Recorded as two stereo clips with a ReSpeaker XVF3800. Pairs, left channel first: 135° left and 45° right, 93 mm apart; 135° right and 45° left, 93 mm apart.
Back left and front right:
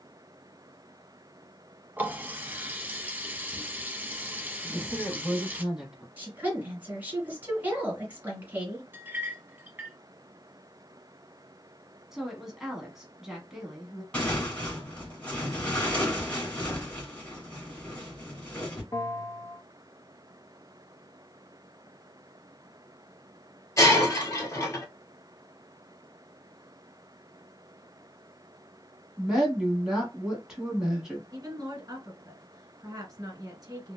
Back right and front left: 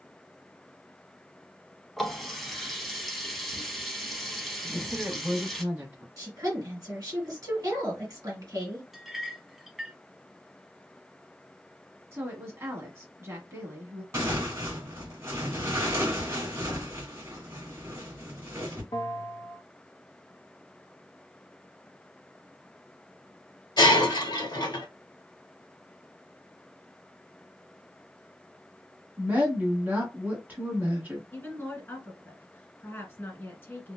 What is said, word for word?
She couldn't answer. She was too ill, explained Katie. So it was Alex, Jack Bailey, who... Meg knew not what to imagine. Even Lord Uppercliff, perhaps not yet taken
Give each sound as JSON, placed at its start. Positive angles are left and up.
{"t": 2.0, "sound": "a running tap", "azimuth_deg": -50, "distance_m": 0.7}
{"t": 4.6, "sound": "a woman speaking", "azimuth_deg": 30, "distance_m": 1.2}
{"t": 6.2, "sound": "a woman speaking", "azimuth_deg": 15, "distance_m": 2.0}
{"t": 8.9, "sound": "a clink", "azimuth_deg": -40, "distance_m": 0.8}
{"t": 12.1, "sound": "a woman speaking", "azimuth_deg": 35, "distance_m": 1.4}
{"t": 14.1, "sound": "tearing paper", "azimuth_deg": 70, "distance_m": 1.8}
{"t": 18.9, "sound": "a bell", "azimuth_deg": -170, "distance_m": 0.6}
{"t": 23.8, "sound": "breaking glass", "azimuth_deg": -170, "distance_m": 0.9}
{"t": 29.2, "sound": "a woman speaking", "azimuth_deg": 30, "distance_m": 1.5}
{"t": 31.3, "sound": "a woman speaking", "azimuth_deg": -75, "distance_m": 1.5}